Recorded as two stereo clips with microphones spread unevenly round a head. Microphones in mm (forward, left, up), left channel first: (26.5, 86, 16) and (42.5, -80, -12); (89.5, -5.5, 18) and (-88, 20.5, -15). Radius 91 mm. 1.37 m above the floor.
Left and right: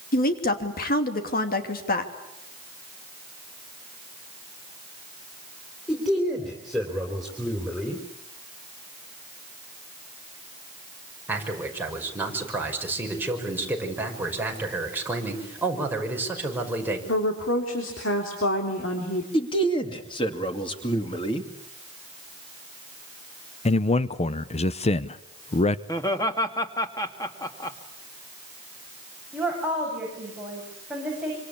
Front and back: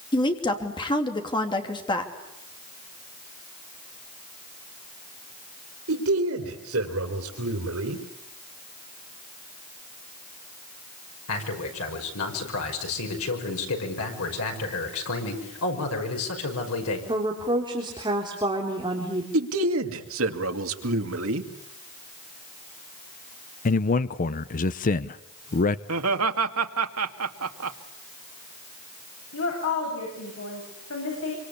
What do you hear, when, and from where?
0.1 s a woman speaking: 60° left, 3 m
5.9 s a man speaking: 175° right, 3.5 m
11.3 s a man speaking: 5° right, 6 m
17.1 s a woman speaking: 105° left, 3.5 m
19.3 s a man speaking: 160° left, 2 m
23.6 s a man speaking: 40° left, 0.7 m
25.9 s laughter: 170° left, 2 m
29.3 s a woman speaking: straight ahead, 9 m